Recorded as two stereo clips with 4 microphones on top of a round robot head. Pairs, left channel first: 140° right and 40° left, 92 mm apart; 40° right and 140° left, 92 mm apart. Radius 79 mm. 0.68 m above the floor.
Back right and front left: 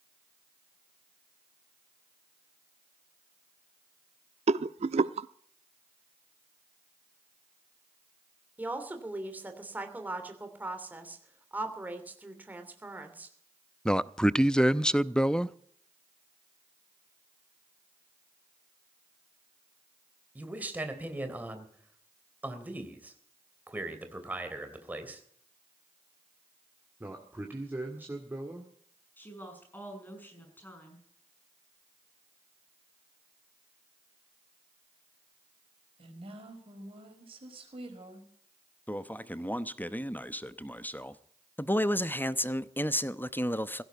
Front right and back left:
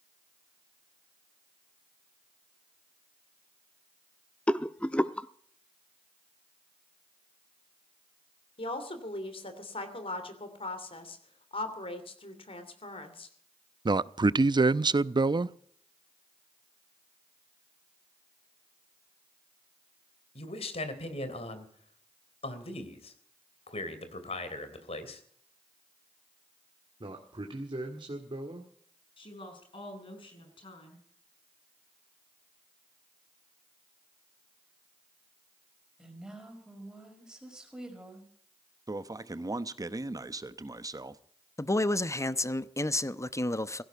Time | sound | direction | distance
4.5 | a rattle | 40° left | 0.5 m
8.6 | a woman speaking | 35° right | 3 m
13.8 | a man speaking | 140° left | 0.6 m
20.4 | a man speaking | 35° right | 3 m
27.0 | a man speaking | 110° left | 2 m
29.2 | a woman speaking | 70° right | 6 m
36.0 | a woman speaking | 60° left | 5 m
38.9 | a man speaking | 155° left | 1.0 m
41.6 | a man speaking | 80° right | 0.8 m